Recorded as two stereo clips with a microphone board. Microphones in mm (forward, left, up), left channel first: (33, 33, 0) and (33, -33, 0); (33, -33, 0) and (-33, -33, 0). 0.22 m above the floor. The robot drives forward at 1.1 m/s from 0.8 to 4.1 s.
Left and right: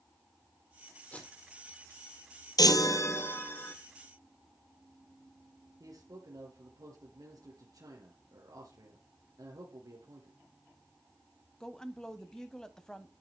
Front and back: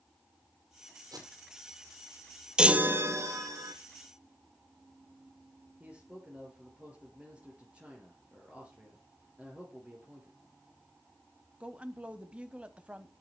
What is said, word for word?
He is spoken of for the post of Minister to China, or Austria, and I hope will be appointed. Go and blow the bugle at the front.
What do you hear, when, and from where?
1.1 s tape being pulled: 160° left, 3 m; by 1.8 s 165° left, 4 m
2.6 s a chime: 100° left, 0.8 m; by 3.8 s 150° left, 1.6 m
5.8 s a man speaking: 110° right, 3.5 m
11.6 s a woman speaking: 150° left, 1.0 m